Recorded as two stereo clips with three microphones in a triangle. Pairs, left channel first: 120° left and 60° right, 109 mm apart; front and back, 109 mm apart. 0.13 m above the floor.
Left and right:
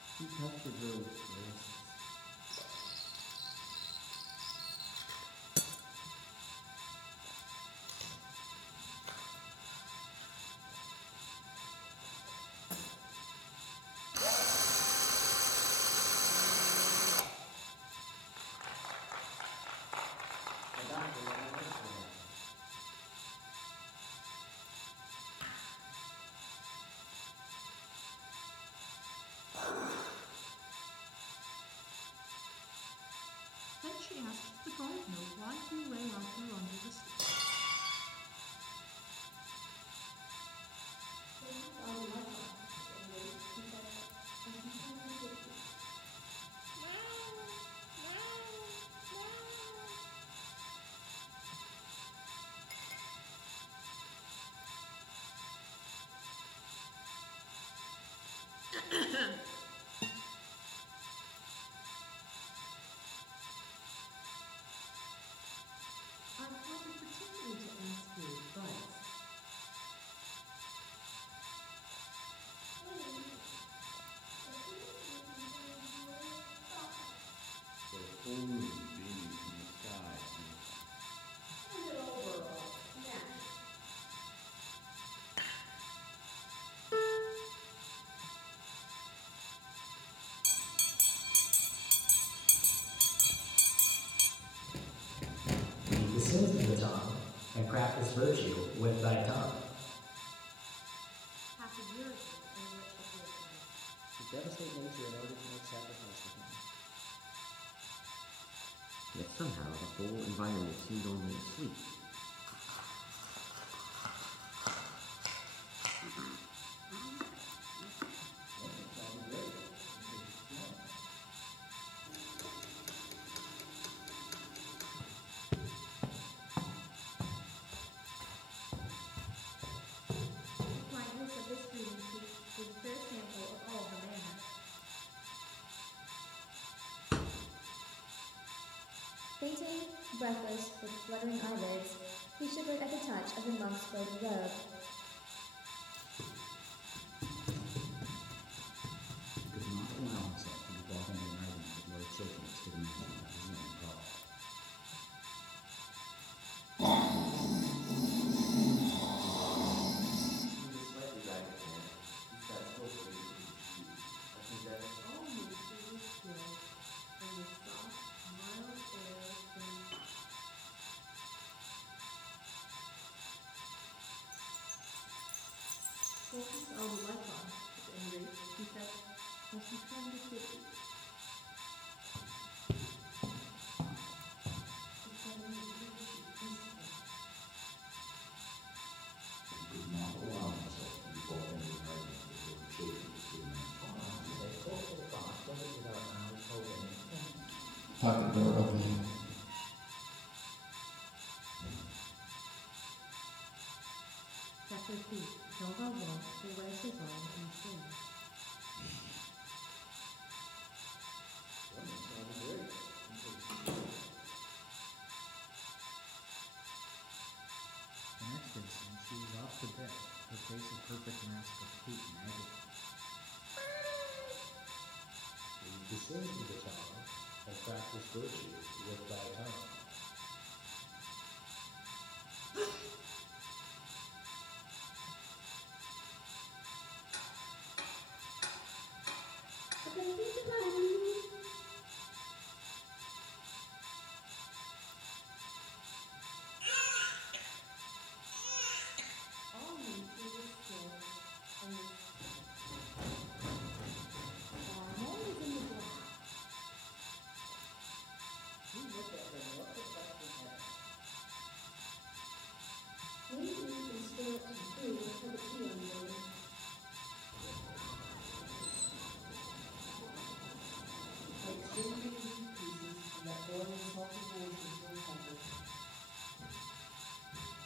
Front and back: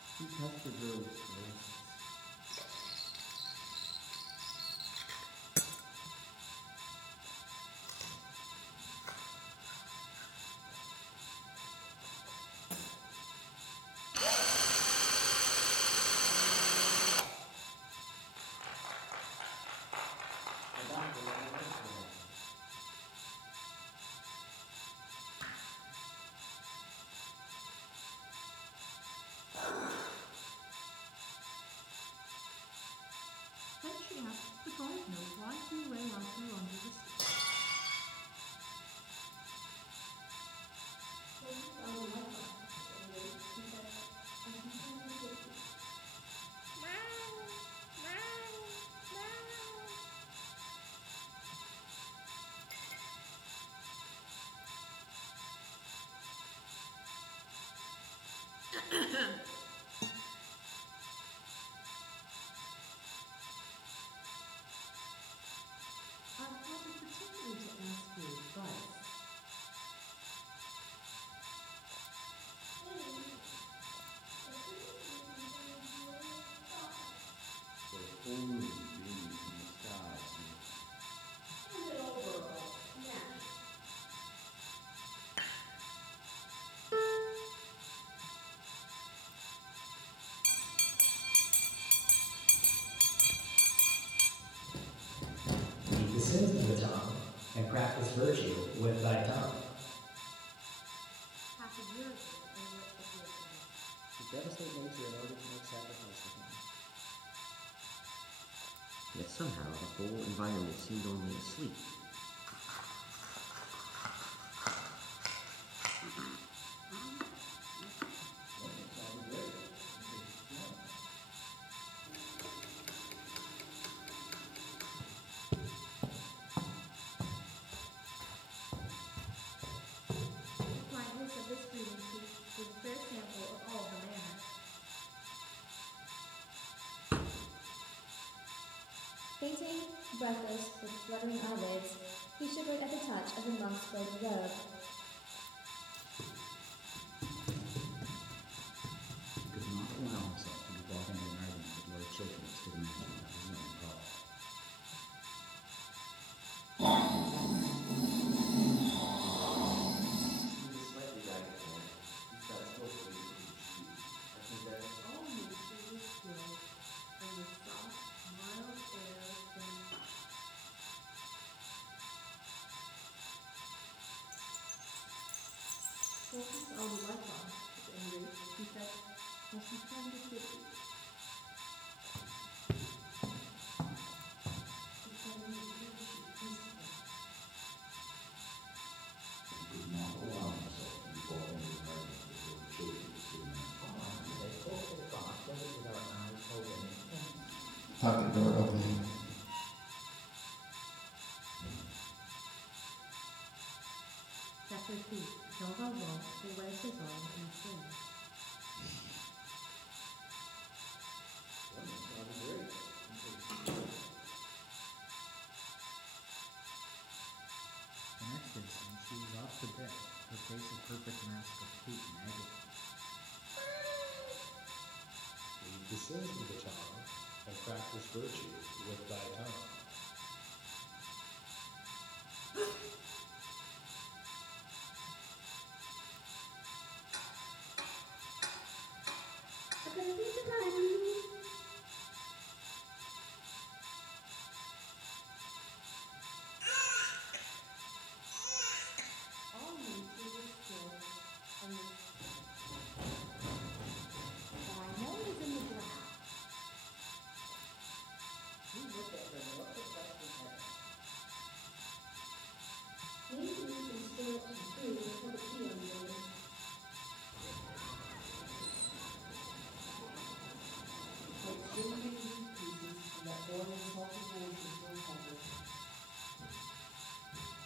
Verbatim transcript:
Two cups of those breasts. Then she asked the gold note why he lay out there under the stick. I wanted particularly to ask your advice. The full moon beaming from the sky. Is it overall? Yeah. Keep the sins in the tongue, and practice virtue with thy tongue. Half a year ago, they worshiped with him. To devastate nature in order to make sacrifice with him. Yet somehow the whole environment seemed only asleep. Fainting, breathless, with fluttering eyelids, he shivered at the touch of the monk's golden robe. He could not allow himself to be brought into an argument with Lord Chilkins to the mention of his own call. He was slightly ragged again. He sat skillfully with his shoes. I think that only she was skilled and the soft, mild air of Focus on the light on, at any rate, he said, as he turned to city. He suddenly began to shoot instantly. He could not allow himself to be brought into an argument with Lord Chilkins to the mention. They spoke to the fox, whether without eyes open. Talk the door opening. Chapter three. Jean Valjean will wear his arm and sing. The next instant, she was off to bed, her face a perfect mask of hate and agony. Leave the sins of the tongue, and practice virtue with thy tongue. That boy is multiple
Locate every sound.
0.2 s a man speaking: 175° right, 1.8 m; by 2.0 s 55° left, 2.5 m
2.5 s cutlery clinking: 95° left, 1.1 m
5.6 s breaking glass: 60° right, 0.6 m
7.9 s chewing: 65° right, 4 m
12.7 s breaking glass: 5° right, 5.5 m
14.1 s a drill: 75° right, 0.7 m
18.4 s a clap: 170° right, 6.5 m
20.8 s a man speaking: 145° right, 6 m
25.4 s hammering: 135° right, 3.5 m
29.5 s dishes clattering: straight ahead, 3 m
33.8 s a woman speaking: 30° left, 1.1 m
37.2 s dishes clattering: 25° right, 3.5 m
41.4 s a woman speaking: 150° right, 6 m
46.8 s a cat meowing: 70° right, 0.9 m
52.7 s a clink: 25° left, 4 m
58.7 s throat clearing: 125° right, 1.2 m
60.0 s a guitar: 45° left, 1.0 m
66.4 s a woman speaking: 20° right, 2 m
72.8 s a child speaking: straight behind, 6 m
77.9 s a man speaking: 45° left, 2.5 m
81.6 s a woman speaking: 155° right, 9 m
85.4 s dishes clattering: 60° left, 2.5 m
86.9 s a piano: 150° left, 0.6 m
90.4 s a bell: 80° right, 0.7 m
94.4 s a rattle: 30° left, 1.7 m
95.9 s a man speaking: 175° right, 7.5 m
101.6 s a woman speaking: 5° right, 1.7 m
104.2 s a man speaking: 155° left, 1.9 m
109.1 s a man speaking: 80° left, 1.1 m
112.5 s scissors: 100° right, 3.5 m
116.0 s chopping: 65° right, 0.9 m
118.6 s a man speaking: straight ahead, 3.5 m
122.1 s ticking: 75° left, 1.8 m
125.0 s footsteps: 170° right, 1.0 m; by 130.7 s 120° right, 4 m
130.8 s a woman speaking: 120° right, 1.9 m
137.1 s a thud: 145° right, 0.6 m
139.4 s a woman speaking: 15° right, 1.9 m
145.9 s tape being pulled: 55° left, 6 m
149.4 s a man speaking: 105° left, 1.8 m
153.0 s an explosion: 165° left, 3 m
156.8 s snoring: 170° left, 3.5 m
160.6 s a man speaking: 125° right, 7.5 m
165.0 s a woman speaking: 95° right, 1.8 m
169.9 s a piano: 140° right, 2.5 m
174.3 s keys jangling: 20° right, 2.5 m
176.3 s a woman speaking: 35° left, 2.0 m
182.2 s footsteps: 100° right, 1.0 m; by 184.6 s 50° right, 3 m
185.0 s a woman speaking: 170° right, 6 m
189.5 s a man speaking: 150° right, 7 m
193.8 s a man speaking: 30° right, 4.5 m
197.4 s a sliding door: 40° right, 2.5 m
199.4 s a violin: 125° right, 7.5 m
201.6 s an explosion: 5° right, 3.5 m
204.7 s a woman speaking: 130° left, 1.3 m
208.8 s breathing: 55° left, 1.4 m
211.7 s a man speaking: 165° left, 4 m
213.5 s a door slam: 15° left, 3 m
218.2 s a man speaking: 35° right, 1.3 m
223.5 s a cat meowing: 170° right, 2 m
225.6 s a man speaking: 95° right, 3.5 m
232.5 s a sneeze: 5° left, 1.0 m
237.1 s ticking: 150° left, 1.9 m
239.8 s singing: 130° left, 1.1 m
246.6 s a baby crying: 60° right, 2 m
249.5 s a woman speaking: 125° right, 3 m
252.1 s a rattle: 150° right, 9 m
254.7 s a woman speaking: 95° right, 2.5 m
258.7 s a man speaking: 70° left, 4 m
263.3 s a woman speaking: straight behind, 5.5 m
267.3 s a squeak: 75° left, 0.7 m
271.4 s a woman speaking: 140° right, 7.5 m
275.4 s a thud: 155° right, 7 m